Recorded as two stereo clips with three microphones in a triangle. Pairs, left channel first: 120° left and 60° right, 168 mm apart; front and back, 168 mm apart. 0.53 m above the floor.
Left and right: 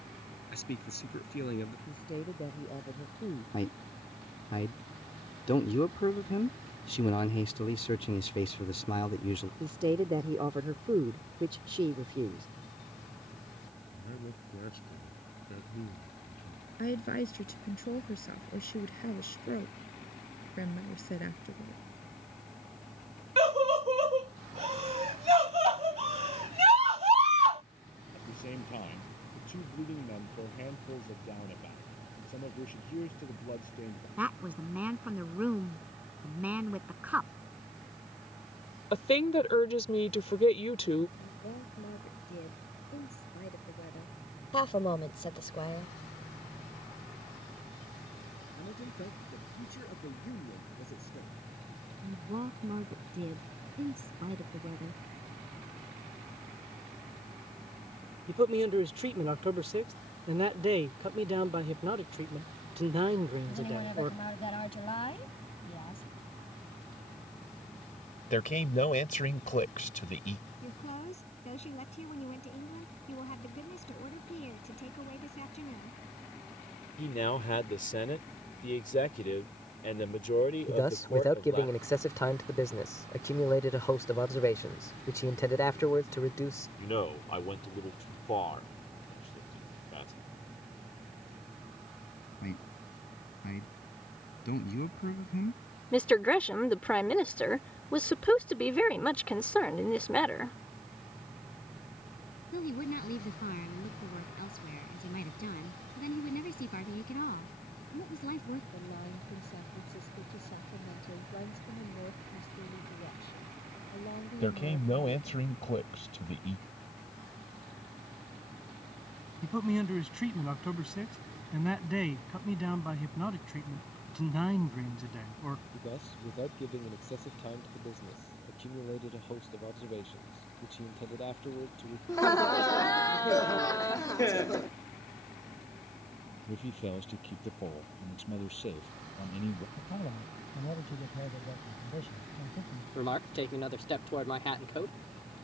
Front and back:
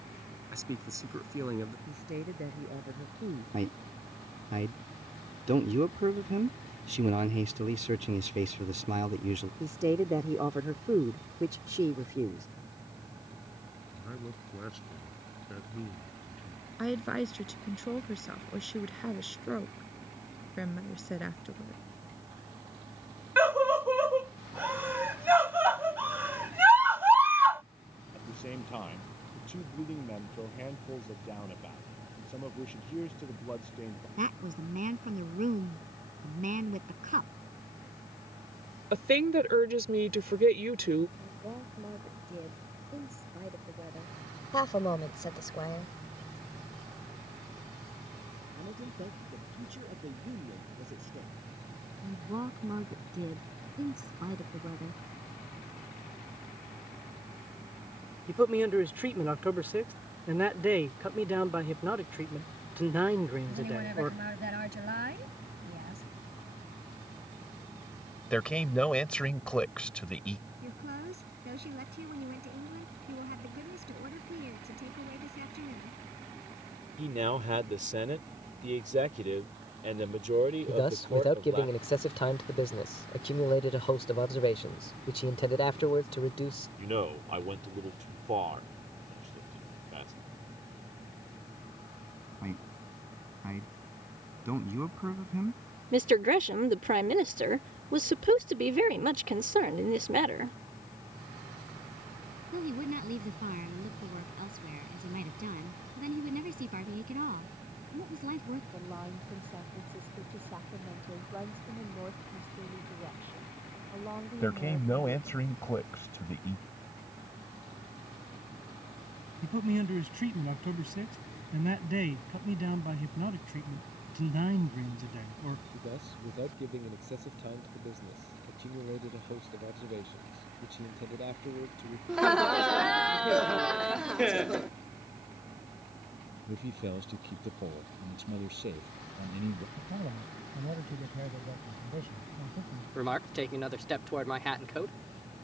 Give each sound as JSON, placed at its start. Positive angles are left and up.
{"t": 0.5, "sound": "a man speaking", "azimuth_deg": 110}
{"t": 1.9, "sound": "a woman speaking", "azimuth_deg": 180}
{"t": 3.5, "sound": "a man speaking", "azimuth_deg": 160}
{"t": 9.6, "sound": "a woman speaking", "azimuth_deg": -115}
{"t": 13.9, "sound": "a man speaking", "azimuth_deg": 90}
{"t": 16.8, "sound": "a woman speaking", "azimuth_deg": 90}
{"t": 23.4, "sound": "a scream", "azimuth_deg": -105}
{"t": 28.1, "sound": "a man speaking", "azimuth_deg": 85}
{"t": 34.2, "sound": "a woman speaking", "azimuth_deg": -140}
{"t": 38.9, "sound": "a woman speaking", "azimuth_deg": 170}
{"t": 41.2, "sound": "a woman speaking", "azimuth_deg": 105}
{"t": 44.5, "sound": "a woman speaking", "azimuth_deg": 65}
{"t": 48.6, "sound": "a man speaking", "azimuth_deg": 135}
{"t": 52.0, "sound": "a woman speaking", "azimuth_deg": -115}
{"t": 58.3, "sound": "a man speaking", "azimuth_deg": -105}
{"t": 63.5, "sound": "a woman speaking", "azimuth_deg": 175}
{"t": 68.3, "sound": "a man speaking", "azimuth_deg": 85}
{"t": 70.6, "sound": "a woman speaking", "azimuth_deg": 170}
{"t": 77.0, "sound": "a man speaking", "azimuth_deg": 145}
{"t": 80.7, "sound": "a man speaking", "azimuth_deg": 50}
{"t": 86.8, "sound": "a man speaking", "azimuth_deg": 155}
{"t": 92.4, "sound": "a man speaking", "azimuth_deg": 105}
{"t": 95.9, "sound": "a woman speaking", "azimuth_deg": -160}
{"t": 102.5, "sound": "a woman speaking", "azimuth_deg": 145}
{"t": 108.7, "sound": "a woman speaking", "azimuth_deg": 100}
{"t": 114.4, "sound": "a man speaking", "azimuth_deg": 75}
{"t": 119.4, "sound": "a man speaking", "azimuth_deg": -145}
{"t": 125.7, "sound": "a man speaking", "azimuth_deg": 175}
{"t": 132.1, "sound": "laughter", "azimuth_deg": 100}
{"t": 136.5, "sound": "a man speaking", "azimuth_deg": 170}
{"t": 139.8, "sound": "a man speaking", "azimuth_deg": 160}
{"t": 142.9, "sound": "a man speaking", "azimuth_deg": 90}